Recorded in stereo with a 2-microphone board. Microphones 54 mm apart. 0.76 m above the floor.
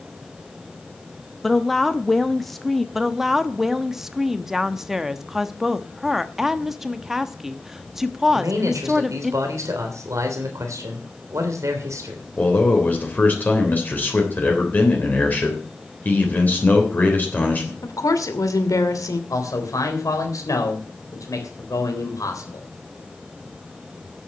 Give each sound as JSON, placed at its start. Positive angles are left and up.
{"t": 1.4, "sound": "a woman speaking", "side_deg": 5, "distance_m": 0.6}
{"t": 3.0, "sound": "a woman speaking", "side_deg": -5, "distance_m": 1.0}
{"t": 8.3, "sound": "a man speaking", "side_deg": -60, "distance_m": 3.5}
{"t": 12.4, "sound": "a man speaking", "side_deg": 30, "distance_m": 3.0}
{"t": 17.8, "sound": "a woman speaking", "side_deg": 75, "distance_m": 2.0}
{"t": 19.3, "sound": "a man speaking", "side_deg": 75, "distance_m": 3.5}